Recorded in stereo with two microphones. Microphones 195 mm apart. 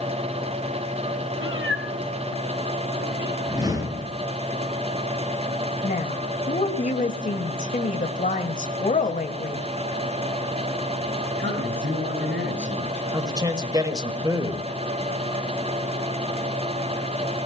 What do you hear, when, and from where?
1.4 s a cat meowing: 85° right, 2.5 m; by 3.4 s 80° right, 4.5 m
3.5 s a whoosh: 20° right (ahead or behind), 8 m
5.8 s a woman speaking: 40° left (ahead or behind), 1.6 m
11.4 s a man speaking: 70° right (ahead or behind), 7 m
13.1 s a man speaking: 20° right (ahead or behind), 1.5 m